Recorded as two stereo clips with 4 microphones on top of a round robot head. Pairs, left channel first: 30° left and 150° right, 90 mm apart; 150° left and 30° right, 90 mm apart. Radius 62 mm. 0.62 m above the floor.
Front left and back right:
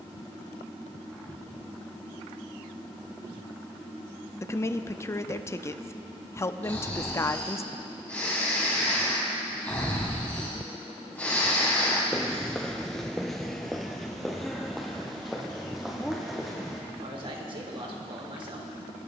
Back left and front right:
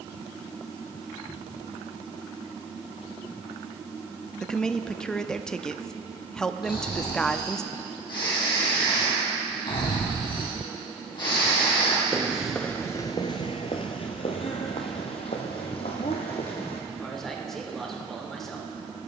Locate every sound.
4.4 s a woman speaking: 70° left, 0.6 m
6.6 s snoring: 105° left, 3 m
12.1 s footsteps: 45° right, 0.6 m; by 16.8 s 125° left, 2.5 m
16.9 s a man speaking: 125° right, 2.5 m